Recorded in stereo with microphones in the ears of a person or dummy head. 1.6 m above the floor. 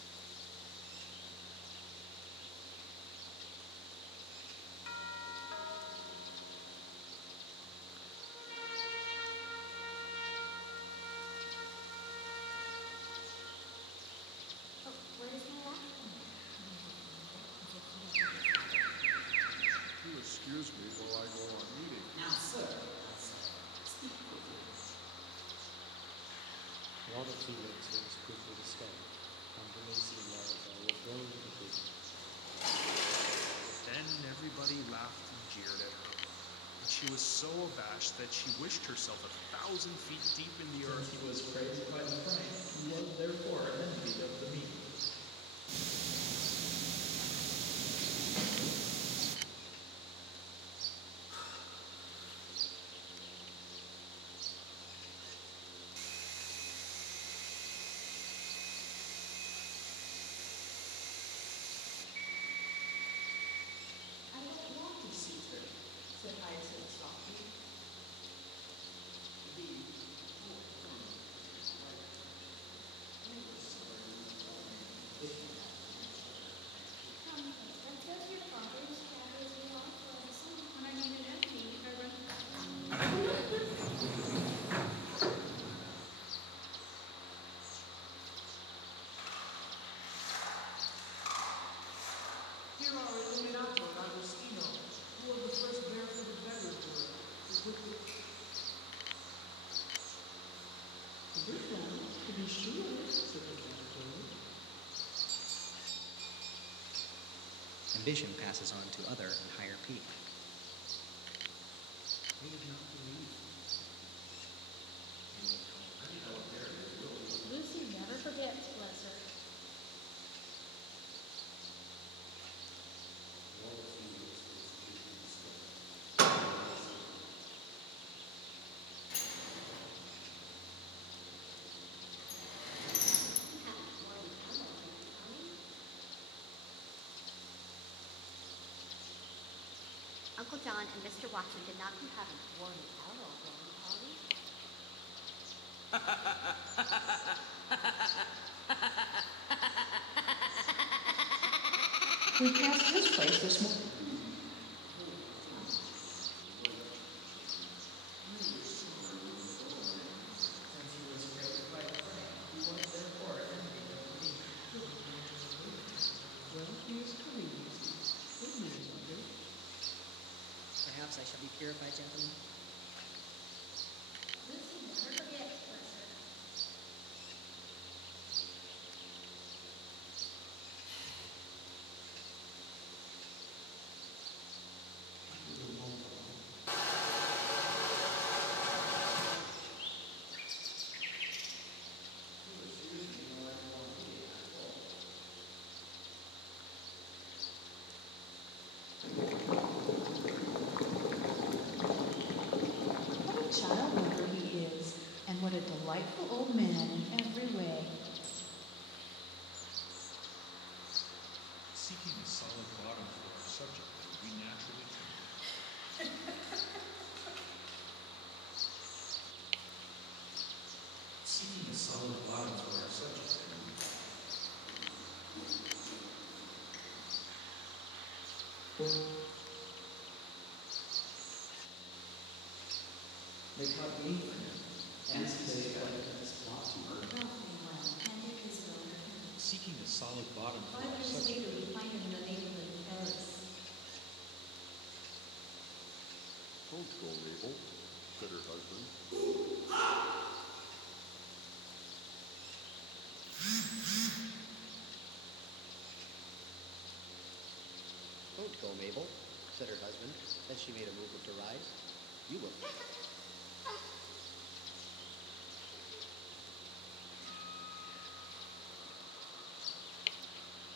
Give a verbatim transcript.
Excuse me while I go on meeting. Now, sir, I say, speak quickly. While the Felix was quickly escaped, Ambrosia and Larabelle were thrown into the prison. Then everybody laughed and jeered at her. And she was so abashed that she wished herself a thousand feet deep in the earth. He was praised by the Frank, who was therefore envied of the meek. Here are Illuminato and Agostino, who are the first barefooted beggars who were Good now, to be sure, said the caterpillar. Ambition passes on to other and higher peak. They did not believe. Lucy never forgets, bless her. Uncle John and Mister Watson did not have a worn out already, Polly. We passed his place this morning. Well, he is coming, you see. Good news, Andre. Perhaps I shall be purified, gentlemen. Lucy never forgets, bless her. Child lover he is, and what a delightful old man in every way. Seeking a solid bottom for our subject, we naturally turn. Seeking a solid bottom for our subject. They taught me for him, and they got this plot to murder. Seeking a solid bottom for our subject. Five years later, we find him in the neighborhood of Paris. Don't go, Mabel, said her husband. Don't go, Mabel, said her husband, as she made a movement to rise. You will.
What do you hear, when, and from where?
4.9 s a doorbell: 65° left (ahead or behind), 1.0 m
8.1 s a trumpet: 40° left (ahead or behind), 4.5 m
14.8 s a woman speaking: 20° left (ahead or behind), 1.2 m
18.1 s an alarm: 65° right (ahead or behind), 0.6 m
20.0 s a man speaking: 65° right (ahead or behind), 0.8 m
22.1 s a man speaking: 65° right (ahead or behind), 4 m
27.1 s a man speaking: 25° right (ahead or behind), 0.8 m
32.1 s a drawer: 55° left (ahead or behind), 6 m
33.9 s a man speaking: 70° left (ahead or behind), 0.5 m
40.8 s a man speaking: 55° left (ahead or behind), 1.7 m
45.7 s ticking: 35° right (ahead or behind), 0.6 m
48.4 s a snare drum: 5° right (ahead or behind), 5 m
51.3 s breathing: 55° left (ahead or behind), 2 m
56.0 s a hair dryer: 65° right (ahead or behind), 0.8 m
62.1 s a phone ringing: 45° right (ahead or behind), 5 m
64.3 s a woman speaking: 50° left (ahead or behind), 2.5 m
69.4 s a man speaking: 50° left (ahead or behind), 3 m
75.1 s a man speaking: 50° right (ahead or behind), 5 m
77.2 s a woman speaking: 40° right (ahead or behind), 1.5 m
80.8 s a woman speaking: 50° left (ahead or behind), 1.7 m
82.3 s a sliding door: 10° right (ahead or behind), 0.5 m
89.2 s a zipper: 45° left (ahead or behind), 4.5 m
92.8 s a woman speaking: 65° left (ahead or behind), 1.3 m
98.1 s a finger snap: 45° left (ahead or behind), 5 m
101.3 s a woman speaking: 50° left (ahead or behind), 2.5 m
105.3 s a bell: 55° right (ahead or behind), 3.5 m
107.9 s a man speaking: 55° right (ahead or behind), 0.6 m
112.4 s a man speaking: 50° left (ahead or behind), 0.9 m
116.0 s a man speaking: 5° right (ahead or behind), 5.5 m
117.4 s a woman speaking: 20° left (ahead or behind), 1.0 m
123.5 s a man speaking: 90° left, 4 m
126.2 s a door slam: 60° right (ahead or behind), 1.2 m
129.1 s a sliding door: 60° left (ahead or behind), 3 m
133.5 s a woman speaking: 50° right (ahead or behind), 2.5 m
140.4 s a woman speaking: 5° right (ahead or behind), 0.9 m
142.0 s a woman speaking: 25° right (ahead or behind), 0.6 m
145.9 s laughter: 25° left (ahead or behind), 0.5 m
152.4 s a woman speaking: 10° right (ahead or behind), 1.8 m
153.8 s a man speaking: 80° right, 3 m
160.7 s a man speaking: 10° right (ahead or behind), 4.5 m
164.7 s a woman speaking: 80° left, 2 m
166.5 s a woman speaking: 55° left (ahead or behind), 1.4 m
170.8 s a man speaking: 55° right (ahead or behind), 0.9 m
174.4 s a woman speaking: 5° right (ahead or behind), 3 m
180.8 s breathing: 70° left (ahead or behind), 3 m
185.3 s a man speaking: 35° left (ahead or behind), 4 m
186.7 s crushing: 10° left (ahead or behind), 1.2 m
189.5 s a bird: 20° left (ahead or behind), 1.9 m
192.5 s a man speaking: 45° left (ahead or behind), 3.5 m
199.0 s boiling: 45° left (ahead or behind), 0.7 m
203.3 s a woman speaking: 15° left (ahead or behind), 1.4 m
208.2 s a dropped coin: 20° left (ahead or behind), 2.5 m
211.8 s a man speaking: 45° left (ahead or behind), 1.2 m
215.4 s a giggle: 5° right (ahead or behind), 2.5 m
221.2 s a man speaking: 85° right, 4.5 m
223.8 s chewing: 65° left (ahead or behind), 3.5 m
228.8 s a piano: 15° left (ahead or behind), 0.9 m
233.6 s a man speaking: 25° left (ahead or behind), 1.6 m
235.1 s a man speaking: 40° left (ahead or behind), 3.5 m
237.1 s a woman speaking: 80° left, 5 m
239.4 s a man speaking: 30° right (ahead or behind), 1.0 m
240.7 s a woman speaking: centre (ahead or behind), 4 m
246.7 s a man speaking: 20° left (ahead or behind), 0.6 m
249.1 s a shout: 80° right, 2 m
253.2 s a phone buzzing: 80° right, 1.4 m
258.4 s a man speaking: 40° right (ahead or behind), 0.5 m
262.6 s a gasp: 5° left (ahead or behind), 1.1 m
267.2 s a guitar: 45° right (ahead or behind), 3.5 m